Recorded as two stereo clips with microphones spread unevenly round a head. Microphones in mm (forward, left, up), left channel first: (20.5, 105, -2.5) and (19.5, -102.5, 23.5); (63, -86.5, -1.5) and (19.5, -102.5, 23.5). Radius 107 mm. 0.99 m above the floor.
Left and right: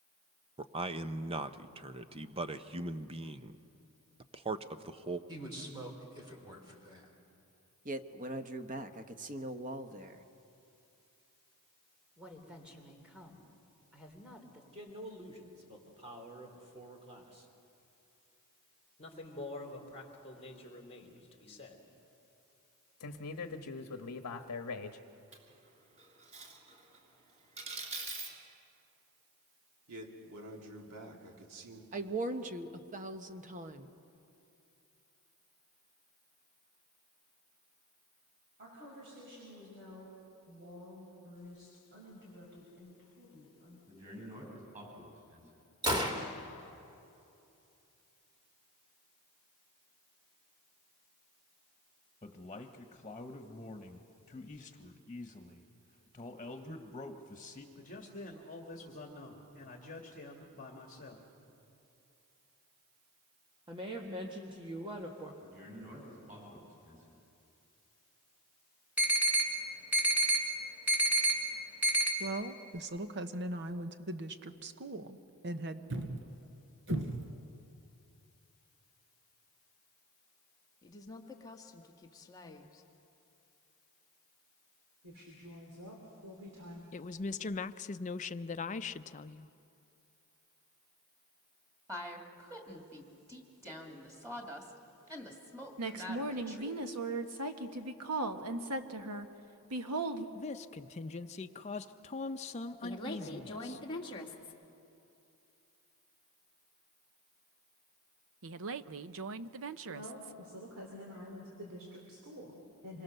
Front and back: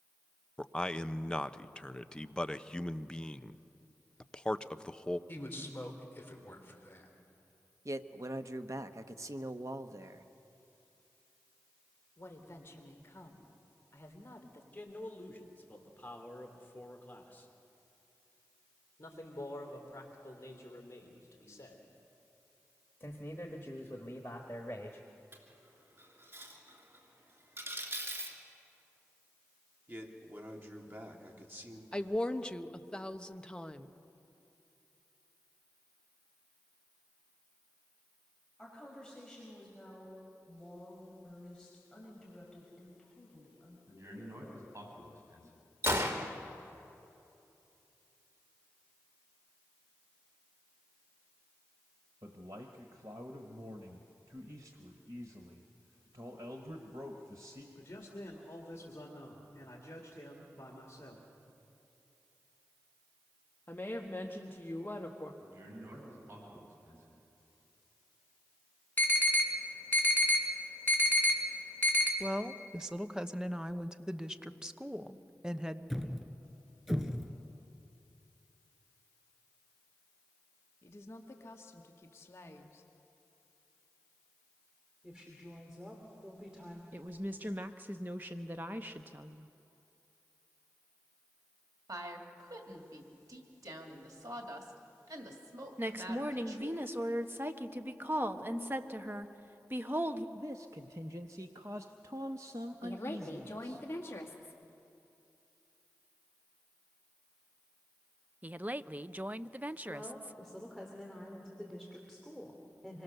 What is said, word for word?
For I am not eternity, but a human being, a part of the whole. He would smoke if it weren't for that. Yet, when I drew back, I could see no wall there. What adventure may come, I have not the... Get no illusions about the power of the Four Glass. Nothing more of a practical nature remains to be said. Since neither the Jews would leave off their rage... Yet, when I drew back, I could see... I warned you a thousand times. Our conversation was now long, earnest, uninterrupted, and totally unfiltered. Your noise is awful expensive. But like a cloud of morning, to eastward easily, tall Eldred broke the secret. Just then, all this was unknown, and I judged him by myself. I may have mentioned to you Letterport. Your noise is awful expensive. Well, this little cousin and I went to the district school and had... It is not the custom to keep slaves. If she joins up, there'll be time. It was Mister Max's notion that I should tell you. Fire couldn't be deep down in the sawdust and the smoke. Next morning, Venus ordered Psyche to be called and said to her, "Behold, this contingency caused Tom some uneasiness. He had lately joined the Venturists. He had lately joined the Venturists. Well, this little cousin and I went to the district school and had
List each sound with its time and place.
0.6 s a man speaking: 25° right, 0.9 m
5.3 s a man speaking: 20° right, 4 m
7.8 s a man speaking: 145° right, 1.0 m
12.2 s a woman speaking: 5° right, 3 m
14.7 s a man speaking: 30° right, 3.5 m
19.0 s a man speaking: 30° left, 3.5 m
23.0 s a man speaking: 70° left, 1.1 m
25.3 s a dropped coin: 145° right, 3 m
29.9 s a man speaking: 110° right, 3 m
31.9 s a woman speaking: 35° right, 1.2 m
38.6 s a woman speaking: 55° right, 5.5 m
43.9 s a man speaking: 150° right, 8.5 m
45.8 s a gunshot: 160° right, 1.5 m
52.2 s a man speaking: 155° left, 1.2 m
57.8 s a man speaking: 40° left, 2 m
63.7 s a woman speaking: 20° right, 1.5 m
65.4 s a man speaking: 145° right, 9.5 m
69.0 s an alarm: 5° right, 3 m
72.2 s a woman speaking: 65° right, 1.1 m
75.9 s a thud: 90° right, 1.8 m
80.8 s a woman speaking: 20° left, 1.5 m
85.0 s a woman speaking: 85° right, 3 m
86.9 s a woman speaking: 120° left, 0.6 m
91.9 s a woman speaking: 170° right, 2 m
95.8 s a woman speaking: 105° right, 1.5 m
100.3 s a man speaking: 145° left, 0.6 m
102.8 s a woman speaking: 25° left, 2 m
108.4 s a woman speaking: 90° right, 0.8 m
109.9 s a woman speaking: 70° right, 3 m